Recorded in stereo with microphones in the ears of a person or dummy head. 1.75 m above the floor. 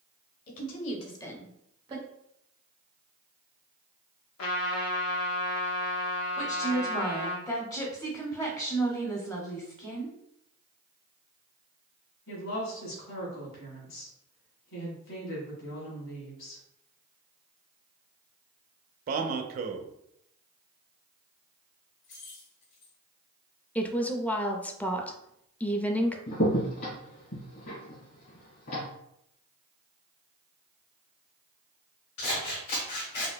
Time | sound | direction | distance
0.5 | a woman speaking | 55° left (ahead or behind) | 1.4 m
4.4 | a trumpet | 75° left (ahead or behind) | 0.8 m
6.4 | a woman speaking | 25° left (ahead or behind) | 0.7 m
12.3 | a woman speaking | 75° left (ahead or behind) | 2.0 m
19.1 | a man speaking | 60° right (ahead or behind) | 0.6 m
22.0 | keys jangling | 60° left (ahead or behind) | 1.9 m
23.8 | a woman speaking | 5° left (ahead or behind) | 0.5 m
26.3 | a crack | 60° left (ahead or behind) | 1.7 m
32.2 | scissors | 60° left (ahead or behind) | 1.0 m